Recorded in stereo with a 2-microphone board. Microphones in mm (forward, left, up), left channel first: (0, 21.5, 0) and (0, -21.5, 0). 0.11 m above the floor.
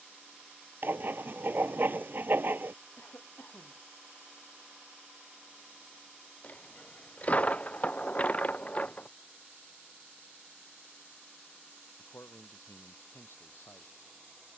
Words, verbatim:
courtroom became intensely tight.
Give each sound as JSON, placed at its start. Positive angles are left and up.
{"t": 0.8, "sound": "writing", "side_deg": -50}
{"t": 3.0, "sound": "a cough", "side_deg": 65}
{"t": 6.4, "sound": "a dropped coin", "side_deg": 30}
{"t": 12.0, "sound": "a man speaking", "side_deg": 70}